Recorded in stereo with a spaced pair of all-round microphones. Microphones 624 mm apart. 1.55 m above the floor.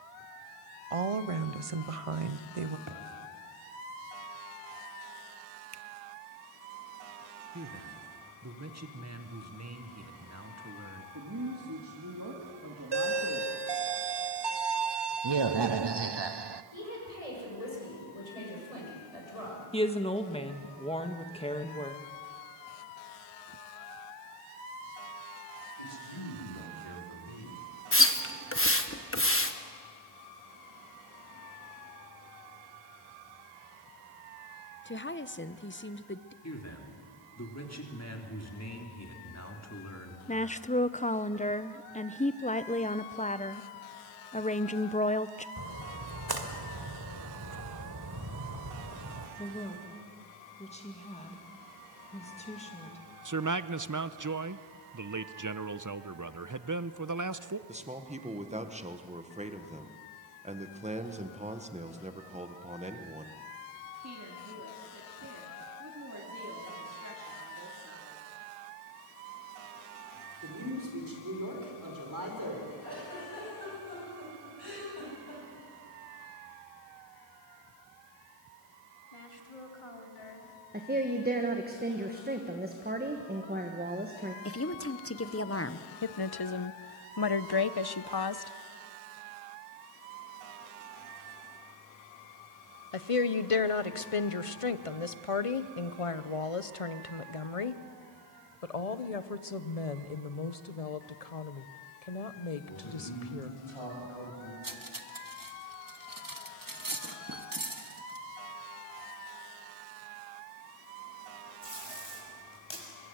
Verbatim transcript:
All around us and behind, they were Here then, the wretched man whose name he had now to learn. The news is New York on July third. You never visit her. He had paid for whiskey, which made her fling a drug. He is an old man, worn with care and work. It's you who don't care for me. To Hyacinth, he seemed the... Here then, the wretched man whose name he had now to learn. Mash through a colander and heap lightly on a platter, arranging broiled ch- The rope which he had was too short. Sir Magnus Mountjoy, the late general's elder brother, had been for the last four... The small people without shells were afraid of them, and the clams and pond snails never called upon anyone. Peter knew it, but fear, with more zeal than discretion on both sides. The news reached New York on July third. Mash through a colander. I fear you dare not expend your strength on this party, inquired Wallace. Turn- if you attempt to give the alarm. Hypnotism, muttered Drake as she paused. I fear you dare not expend your strength on this party, inquired Wallace, turning to Montgomery. But all the efforts of men in the most developed economy cannot make to disappear.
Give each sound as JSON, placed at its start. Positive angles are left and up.
{"t": 0.9, "sound": "a woman speaking", "side_deg": -65, "distance_m": 0.8}
{"t": 2.9, "sound": "a thud", "side_deg": -50, "distance_m": 2.0}
{"t": 5.7, "sound": "a finger snap", "side_deg": -45, "distance_m": 0.8}
{"t": 7.5, "sound": "a man speaking", "side_deg": -25, "distance_m": 1.5}
{"t": 11.1, "sound": "a man speaking", "side_deg": -35, "distance_m": 2.5}
{"t": 12.9, "sound": "a doorbell", "side_deg": -45, "distance_m": 0.7}
{"t": 16.7, "sound": "a woman speaking", "side_deg": 75, "distance_m": 7.5}
{"t": 19.7, "sound": "a woman speaking", "side_deg": 10, "distance_m": 1.6}
{"t": 25.8, "sound": "a man speaking", "side_deg": 85, "distance_m": 4.5}
{"t": 27.9, "sound": "a splash", "side_deg": 20, "distance_m": 1.2}
{"t": 34.9, "sound": "a woman speaking", "side_deg": 20, "distance_m": 0.7}
{"t": 36.4, "sound": "a man speaking", "side_deg": 25, "distance_m": 3.0}
{"t": 40.3, "sound": "a woman speaking", "side_deg": 15, "distance_m": 0.6}
{"t": 45.6, "sound": "a splash", "side_deg": -40, "distance_m": 2.0}
{"t": 49.4, "sound": "a woman speaking", "side_deg": 10, "distance_m": 2.5}
{"t": 53.2, "sound": "a man speaking", "side_deg": -30, "distance_m": 0.7}
{"t": 57.7, "sound": "a man speaking", "side_deg": -10, "distance_m": 1.4}
{"t": 64.0, "sound": "a woman speaking", "side_deg": -25, "distance_m": 3.0}
{"t": 70.4, "sound": "a man speaking", "side_deg": -35, "distance_m": 5.0}
{"t": 72.8, "sound": "a giggle", "side_deg": -40, "distance_m": 8.5}
{"t": 79.1, "sound": "a woman speaking", "side_deg": 55, "distance_m": 3.5}
{"t": 80.7, "sound": "a woman speaking", "side_deg": -15, "distance_m": 1.4}
{"t": 84.5, "sound": "a woman speaking", "side_deg": 25, "distance_m": 0.9}
{"t": 86.0, "sound": "a woman speaking", "side_deg": 40, "distance_m": 0.6}
{"t": 92.9, "sound": "a woman speaking", "side_deg": 60, "distance_m": 0.9}
{"t": 98.6, "sound": "a woman speaking", "side_deg": 85, "distance_m": 1.1}
{"t": 102.7, "sound": "a man speaking", "side_deg": 55, "distance_m": 8.5}
{"t": 104.6, "sound": "cutlery clinking", "side_deg": -35, "distance_m": 1.4}
{"t": 111.6, "sound": "tape being pulled", "side_deg": 45, "distance_m": 6.0}